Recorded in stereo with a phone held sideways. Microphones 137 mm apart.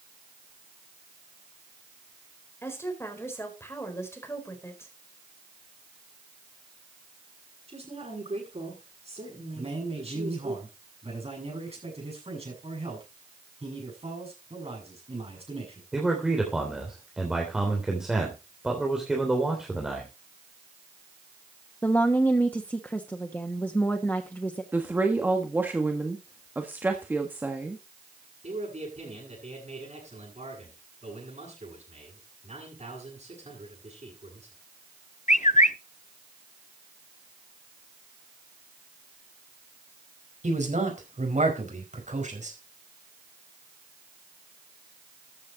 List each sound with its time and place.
2.6 s a woman speaking: 20° left (ahead or behind), 4 m
7.7 s a woman speaking: 50° right (ahead or behind), 9 m
9.6 s a man speaking: 45° right (ahead or behind), 7 m
15.9 s a man speaking: 5° right (ahead or behind), 3 m
21.8 s a woman speaking: 15° left (ahead or behind), 1.2 m
24.7 s a woman speaking: 15° right (ahead or behind), 1.6 m
28.4 s a man speaking: 50° right (ahead or behind), 9 m
35.3 s a bird: 65° left (ahead or behind), 0.6 m
40.4 s a man speaking: 60° right (ahead or behind), 5 m